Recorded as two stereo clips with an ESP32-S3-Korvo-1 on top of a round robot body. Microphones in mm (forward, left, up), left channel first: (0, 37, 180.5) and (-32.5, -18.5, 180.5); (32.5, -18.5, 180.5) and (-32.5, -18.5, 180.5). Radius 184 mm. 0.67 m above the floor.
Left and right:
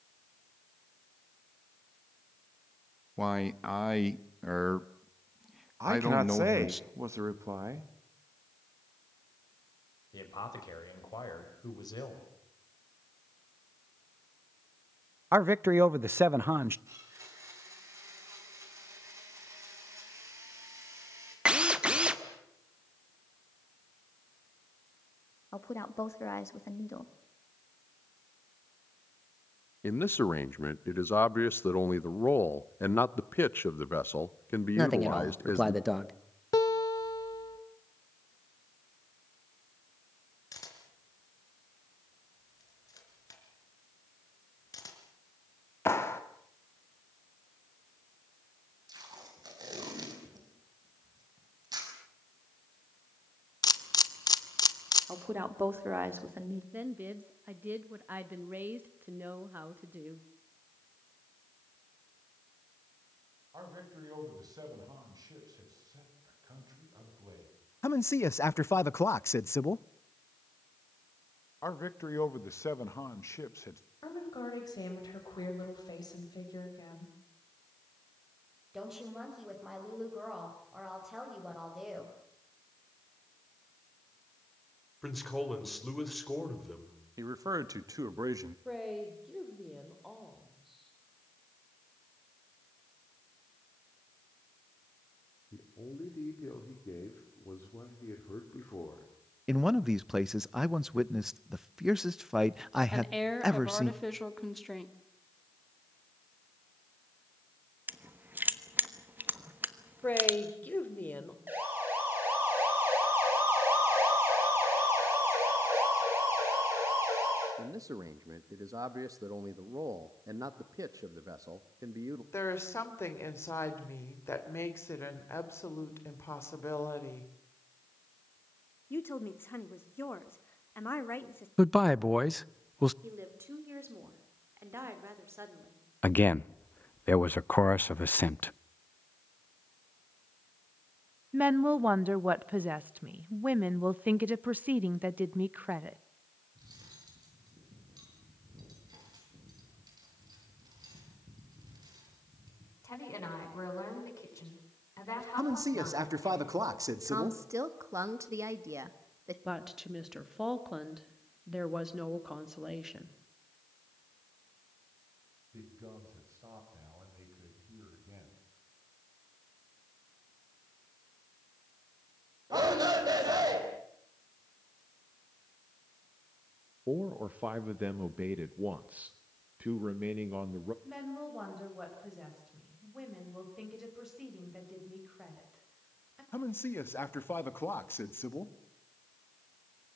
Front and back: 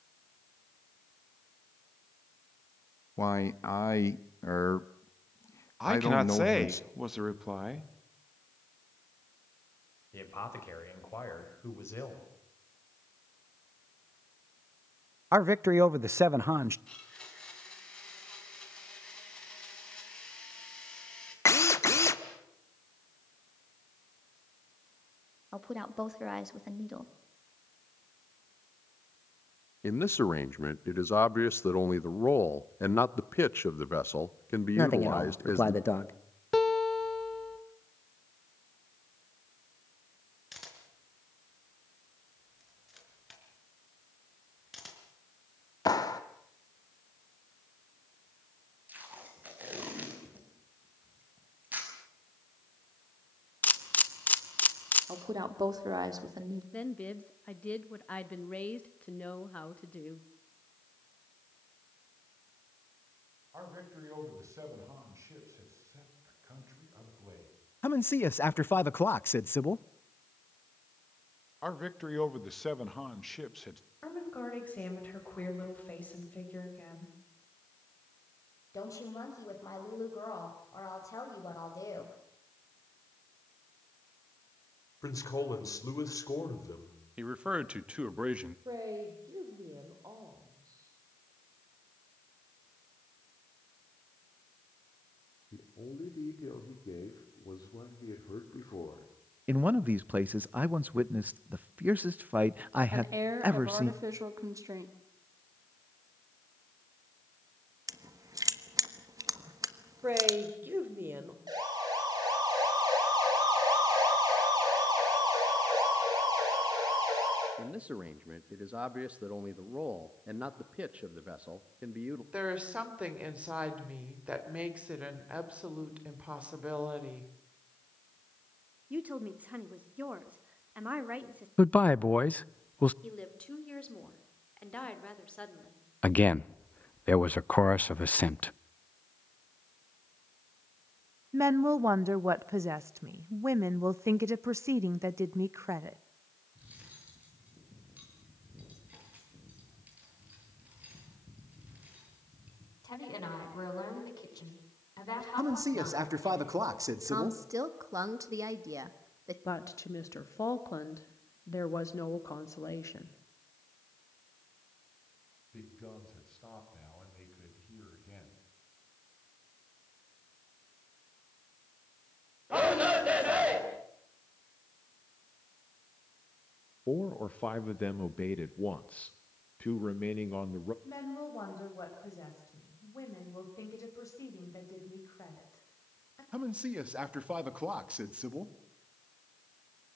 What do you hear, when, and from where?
3.2 s a man speaking: 35° right, 0.9 m
5.8 s a man speaking: 95° right, 1.6 m
10.1 s a man speaking: 50° left, 5 m
15.3 s a man speaking: 155° right, 0.6 m
16.9 s a blender: 80° right, 6 m
21.4 s a drill: 45° right, 1.3 m
25.5 s a woman speaking: 100° left, 1.9 m
29.8 s a man speaking: 25° left, 0.8 m
34.8 s a man speaking: 30° right, 1.2 m
36.5 s a guitar: 90° left, 1.2 m
40.5 s a camera shutter: 90° left, 4 m
45.9 s a clap: 10° left, 2.5 m
48.9 s tape being pulled: 115° right, 6.5 m
53.6 s a camera shutter: 65° left, 1.4 m
55.1 s a woman speaking: 175° right, 2.5 m
56.7 s a woman speaking: 65° right, 1.5 m
63.5 s a man speaking: 140° right, 7 m
67.8 s a man speaking: 40° left, 0.5 m
71.6 s a man speaking: 85° left, 1.3 m
74.0 s a woman speaking: 70° left, 5 m
78.7 s a woman speaking: 35° right, 4.5 m
85.0 s a man speaking: 30° right, 4.5 m
87.2 s a man speaking: 105° right, 1.4 m
88.7 s a man speaking: 150° left, 3.5 m
95.5 s a man speaking: 5° left, 3 m
99.5 s a man speaking: 165° left, 0.8 m
102.9 s a woman speaking: 150° left, 2.5 m
107.9 s crushing: 175° right, 1.6 m
110.0 s a man speaking: 125° left, 3 m
111.5 s a siren: straight behind, 9.5 m; by 117.5 s 170° right, 12.5 m
117.6 s a man speaking: 110° right, 1.3 m
122.3 s a woman speaking: 110° left, 3 m
128.9 s a woman speaking: 115° left, 1.9 m
131.6 s a man speaking: 30° right, 0.6 m
133.0 s a woman speaking: 70° right, 3.5 m
136.0 s a man speaking: 40° left, 0.5 m
141.3 s a woman speaking: 175° right, 0.8 m
146.6 s cutlery clinking: 110° right, 9 m
152.8 s a woman speaking: 20° left, 9 m
155.4 s a man speaking: 150° right, 1.8 m
157.1 s a woman speaking: 155° right, 1.7 m
159.4 s a woman speaking: 35° right, 1.4 m
165.5 s a man speaking: 80° right, 6.5 m
172.5 s a shout: 110° right, 5 m
176.9 s a man speaking: 60° right, 1.1 m
180.8 s a woman speaking: 35° right, 5 m
186.3 s a man speaking: 110° left, 1.8 m